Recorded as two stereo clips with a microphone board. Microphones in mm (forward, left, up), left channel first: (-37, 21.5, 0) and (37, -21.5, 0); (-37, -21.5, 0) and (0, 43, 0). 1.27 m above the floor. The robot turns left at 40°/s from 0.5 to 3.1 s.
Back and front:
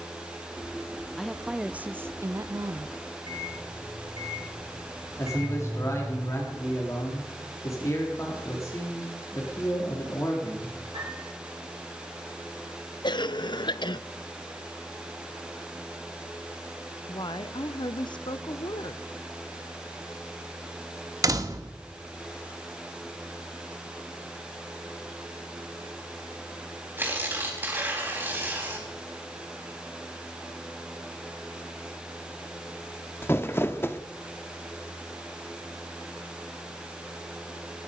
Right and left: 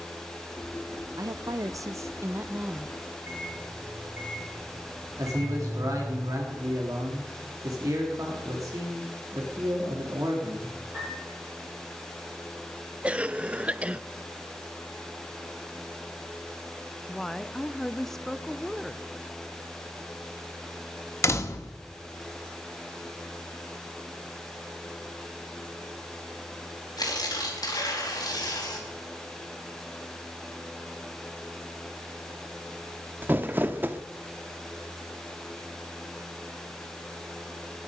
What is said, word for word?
I have fired sis in that man. As he was riding rapidly along, his ear caught what seemed the feel of an organ. Why, I hardly spoke a word.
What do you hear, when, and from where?
1.2 s a woman speaking: 60° left, 0.7 m; by 2.9 s 10° right, 0.7 m
3.3 s a microwave: 5° left, 8 m
5.2 s a man speaking: 100° left, 3.5 m
10.9 s a piano: 10° right, 8 m
13.0 s a cough: 130° left, 0.6 m
17.1 s a woman speaking: 155° left, 0.7 m
21.2 s a door slam: 75° right, 1.2 m
27.0 s tearing paper: 95° right, 4 m
33.2 s crumpling: 105° left, 0.9 m